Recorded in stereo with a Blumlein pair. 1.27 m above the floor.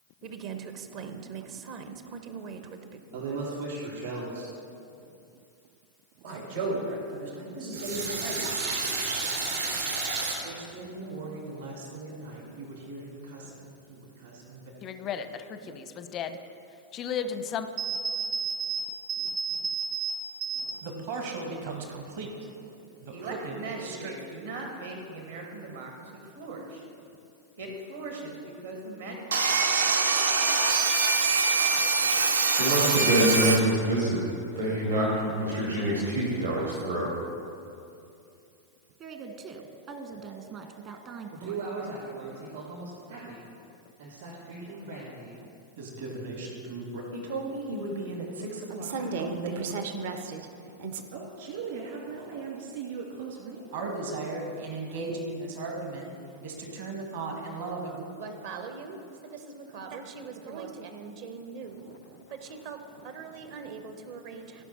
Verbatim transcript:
He began to explain, to make signs, pointing away toward the big... Oh, they must wish for Jones. By Jove, this is getting in the morning, last thing at night, you would hear him cussing, he would cuss him. But he regretted that Hercules was dead. She lived in some... The partial becomes complete. The elected magistrate did not make the American democracy flourish. It flourishes because the man... It must have been a Jones's visit that he got Mister J's teeth down his throat. Very good, too. Others have done as much without dying before. Two hours afterwards, he felt almost happy and sat reading grandly. His divination through... He told me he would be in at six o'clock. Sunday, the procession rested. And so... Oh, Julia, how well I am to see you at close range. Our desire in engaging in this argument is to turn the thought and love of... What follow you? Said Missus McClellan. That she was going to, and Jane knew. But she felt utterly unable to arrange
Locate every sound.
0.2 s a woman speaking: 45° right, 0.8 m
3.1 s a man speaking: 55° right, 3.5 m
6.2 s a man speaking: 70° right, 2 m
7.7 s a running tap: 55° right, 3 m
10.4 s a woman speaking: 65° right, 3 m
14.8 s a woman speaking: 35° left, 0.6 m
17.8 s an alarm clock: 60° right, 1.2 m
20.8 s a man speaking: 60° right, 1.7 m
23.1 s a man speaking: 65° right, 2 m
29.3 s sawing: 65° right, 0.9 m
32.6 s a man speaking: 70° right, 2.5 m
39.0 s a woman speaking: 35° right, 1.1 m
41.3 s a man speaking: 55° right, 3.5 m
45.8 s a man speaking: 65° right, 2.5 m
47.1 s a woman speaking: 65° right, 2.0 m
48.7 s a woman speaking: 55° right, 0.8 m
51.1 s a woman speaking: 55° right, 2.5 m
53.7 s a woman speaking: 60° right, 2.0 m
58.1 s a woman speaking: 55° right, 1.1 m
59.9 s a woman speaking: 45° right, 0.9 m